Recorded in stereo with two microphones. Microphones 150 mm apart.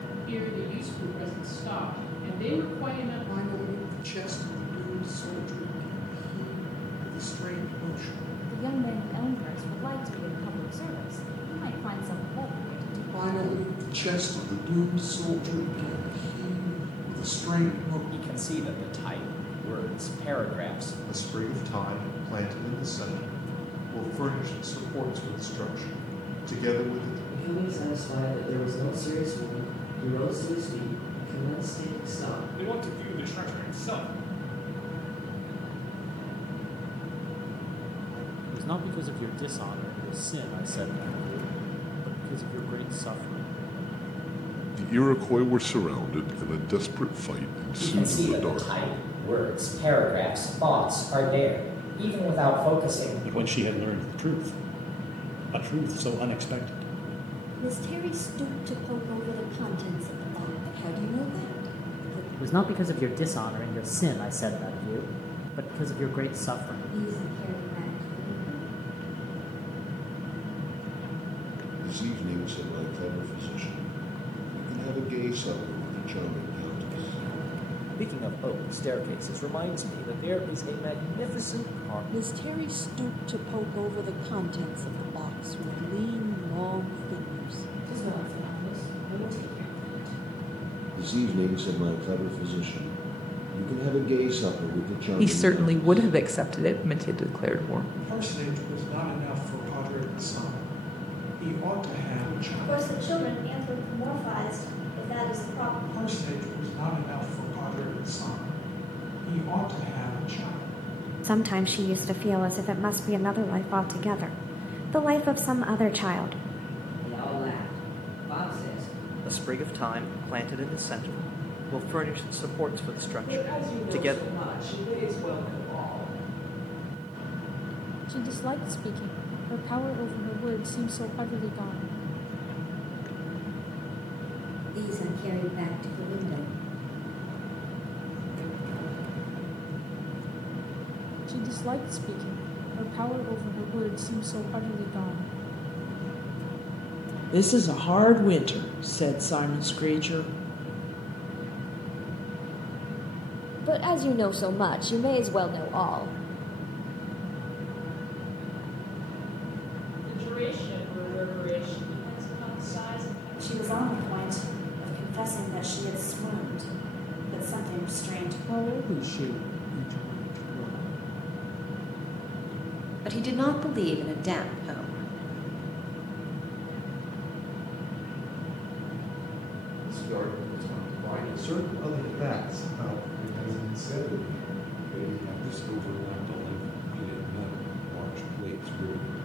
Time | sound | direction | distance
0.3 | a woman speaking | 75° left (ahead or behind) | 6.5 m
3.3 | a man speaking | 85° left | 2.5 m
8.4 | a woman speaking | 25° left (ahead or behind) | 1.7 m
13.1 | a man speaking | 40° right (ahead or behind) | 2.5 m
18.1 | a man speaking | 5° left (ahead or behind) | 1.9 m
21.1 | a man speaking | 25° left (ahead or behind) | 1.8 m
27.3 | a man speaking | 75° left (ahead or behind) | 2.5 m
32.6 | a man speaking | 40° left (ahead or behind) | 2.5 m
38.4 | a man speaking | 30° right (ahead or behind) | 0.7 m
44.8 | a man speaking | centre (ahead or behind) | 0.6 m
47.8 | a man speaking | 30° right (ahead or behind) | 4.5 m
53.2 | a man speaking | 50° right (ahead or behind) | 1.1 m
57.6 | a woman speaking | 50° right (ahead or behind) | 1.4 m
60.6 | a woman speaking | 35° left (ahead or behind) | 1.8 m
62.3 | a man speaking | 20° left (ahead or behind) | 0.6 m
66.9 | a woman speaking | 5° left (ahead or behind) | 2.0 m
71.8 | a man speaking | 60° right (ahead or behind) | 1.6 m
78.0 | a man speaking | 15° left (ahead or behind) | 0.8 m
82.1 | a woman speaking | 35° right (ahead or behind) | 0.6 m
87.9 | a woman speaking | 80° right | 4 m
91.0 | a man speaking | 40° right (ahead or behind) | 0.9 m
95.2 | a woman speaking | centre (ahead or behind) | 0.7 m
97.9 | a man speaking | 70° right (ahead or behind) | 2.5 m
102.6 | a woman speaking | 50° left (ahead or behind) | 4.5 m
105.8 | a man speaking | 45° left (ahead or behind) | 5 m
111.2 | a woman speaking | 10° right (ahead or behind) | 0.8 m
117.0 | a man speaking | 45° left (ahead or behind) | 3.5 m
119.2 | a man speaking | 10° right (ahead or behind) | 0.8 m
123.2 | a woman speaking | 80° left | 5.5 m
128.1 | a woman speaking | 30° left (ahead or behind) | 0.6 m
134.7 | a woman speaking | 75° right (ahead or behind) | 2.5 m
141.3 | a woman speaking | 30° right (ahead or behind) | 0.7 m
147.3 | a woman speaking | 40° left (ahead or behind) | 0.8 m
153.6 | a woman speaking | 30° left (ahead or behind) | 0.6 m
160.0 | a woman speaking | 50° left (ahead or behind) | 4.5 m
163.4 | a woman speaking | 50° right (ahead or behind) | 2.5 m
168.5 | a woman speaking | 20° left (ahead or behind) | 0.8 m
173.1 | a woman speaking | centre (ahead or behind) | 1.7 m
179.9 | a man speaking | 75° right (ahead or behind) | 3.5 m
181.4 | a man speaking | 5° right (ahead or behind) | 4 m
183.2 | a man speaking | 15° right (ahead or behind) | 5 m
185.4 | a man speaking | 45° right (ahead or behind) | 2 m